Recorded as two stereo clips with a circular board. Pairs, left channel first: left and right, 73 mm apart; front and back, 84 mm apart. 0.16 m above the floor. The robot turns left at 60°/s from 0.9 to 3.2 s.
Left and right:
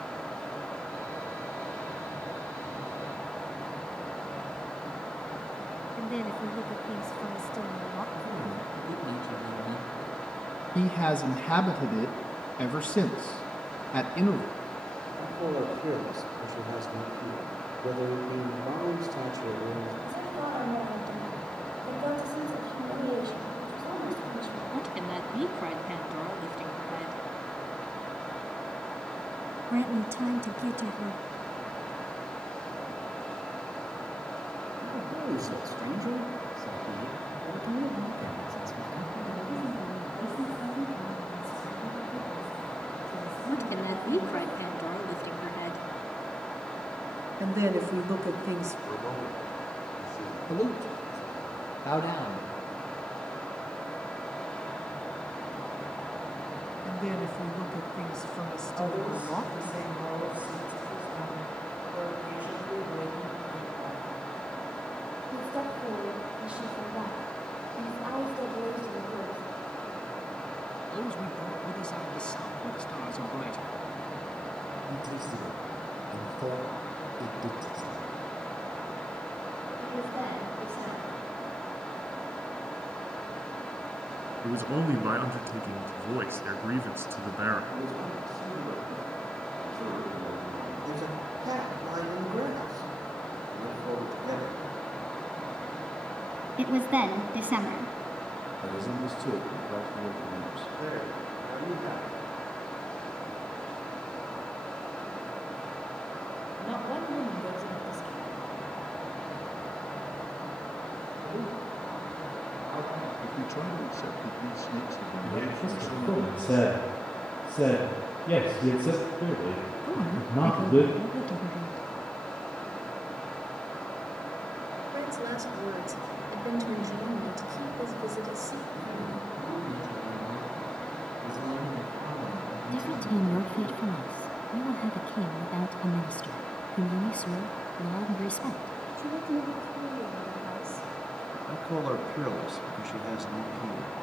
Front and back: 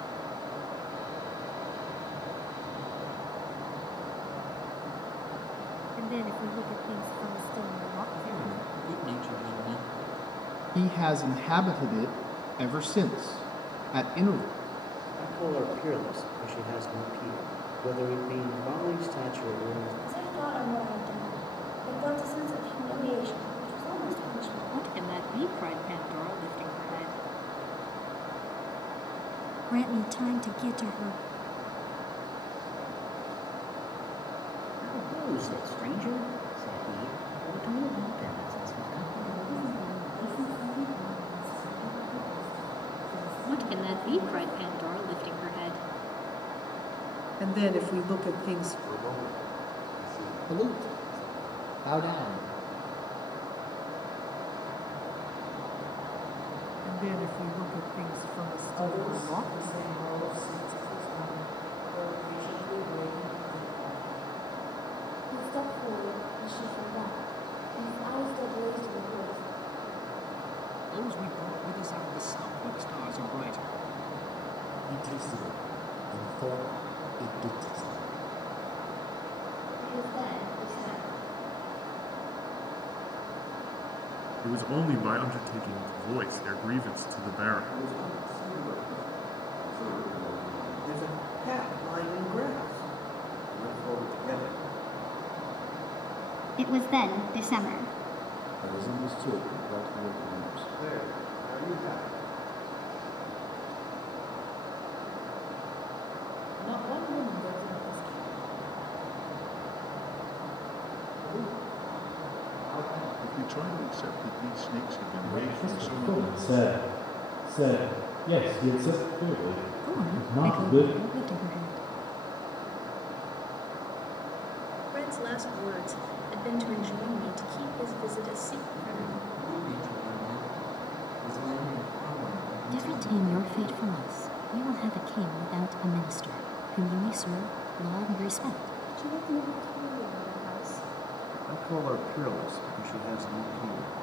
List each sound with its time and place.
6.0 s a woman speaking: 150° left, 1.0 m
8.2 s a man speaking: 90° right, 6 m
10.8 s a man speaking: 115° left, 1.1 m
15.2 s a man speaking: 85° right, 3.5 m
20.0 s a woman speaking: 85° right, 5.5 m
24.7 s a woman speaking: 160° right, 1.4 m
29.7 s a woman speaking: 85° right, 1.2 m
34.8 s a man speaking: 75° right, 3.5 m
39.1 s a woman speaking: 10° left, 7.5 m
43.5 s a woman speaking: 110° left, 2 m
47.4 s a woman speaking: 95° right, 1.6 m
48.9 s a man speaking: 40° left, 7 m
50.5 s a man speaking: 45° left, 3.5 m
56.9 s a woman speaking: 150° left, 1.1 m
58.8 s a woman speaking: 20° right, 7.5 m
65.3 s a woman speaking: 15° right, 7 m
70.9 s a man speaking: 130° left, 1.3 m
74.9 s a man speaking: 90° right, 7 m
79.8 s a woman speaking: 30° right, 7.5 m
84.4 s a man speaking: 125° right, 2.5 m
87.7 s a man speaking: 60° right, 6 m
90.8 s a man speaking: 65° right, 6 m
96.6 s a woman speaking: 120° right, 1.5 m
98.6 s a man speaking: 5° left, 5.5 m
100.7 s a man speaking: 40° right, 6.5 m
106.6 s a woman speaking: 5° left, 4 m
111.2 s a man speaking: 55° right, 6 m
113.2 s a man speaking: 85° left, 2 m
115.2 s a man speaking: 25° left, 4.5 m
119.8 s a woman speaking: 95° left, 1.0 m
124.9 s a woman speaking: 100° right, 2.5 m
128.8 s a man speaking: 85° right, 9 m
132.7 s a woman speaking: 110° left, 1.0 m
139.0 s a woman speaking: 35° right, 4 m
141.5 s a man speaking: 5° right, 1.8 m